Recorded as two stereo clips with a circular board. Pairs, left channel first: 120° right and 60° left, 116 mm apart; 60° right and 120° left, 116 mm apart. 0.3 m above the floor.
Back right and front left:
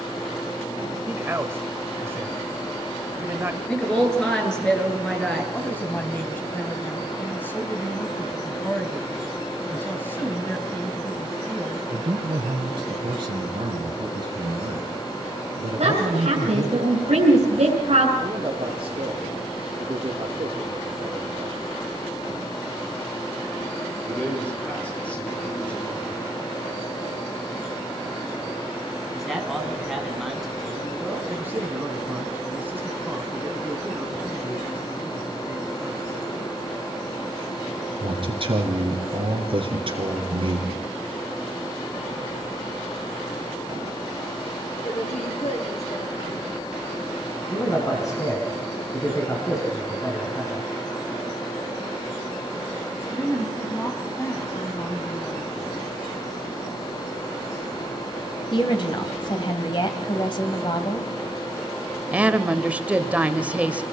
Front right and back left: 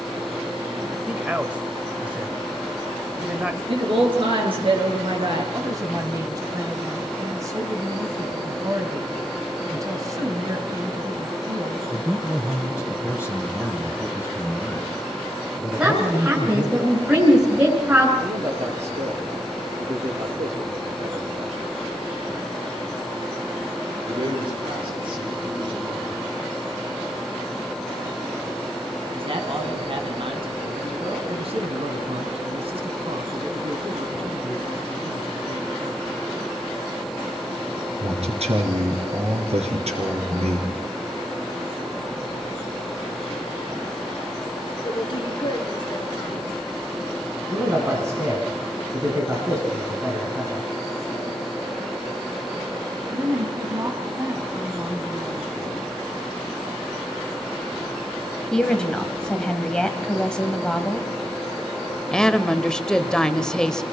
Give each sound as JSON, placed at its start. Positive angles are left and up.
{"t": 1.1, "sound": "a man speaking", "azimuth_deg": 70, "distance_m": 0.9}
{"t": 3.7, "sound": "a woman speaking", "azimuth_deg": 155, "distance_m": 6.0}
{"t": 5.5, "sound": "a woman speaking", "azimuth_deg": 170, "distance_m": 2.5}
{"t": 11.9, "sound": "a man speaking", "azimuth_deg": 45, "distance_m": 1.7}
{"t": 15.8, "sound": "a woman speaking", "azimuth_deg": 50, "distance_m": 4.0}
{"t": 18.2, "sound": "a man speaking", "azimuth_deg": 100, "distance_m": 5.5}
{"t": 24.1, "sound": "a man speaking", "azimuth_deg": 160, "distance_m": 8.5}
{"t": 29.1, "sound": "a man speaking", "azimuth_deg": 150, "distance_m": 3.0}
{"t": 31.3, "sound": "a man speaking", "azimuth_deg": 130, "distance_m": 2.5}
{"t": 38.0, "sound": "a man speaking", "azimuth_deg": 100, "distance_m": 5.0}
{"t": 44.8, "sound": "a woman speaking", "azimuth_deg": -105, "distance_m": 3.0}
{"t": 47.5, "sound": "a man speaking", "azimuth_deg": 180, "distance_m": 3.5}
{"t": 53.1, "sound": "a woman speaking", "azimuth_deg": 180, "distance_m": 3.0}
{"t": 58.5, "sound": "a woman speaking", "azimuth_deg": -140, "distance_m": 2.0}
{"t": 62.1, "sound": "a woman speaking", "azimuth_deg": 10, "distance_m": 1.1}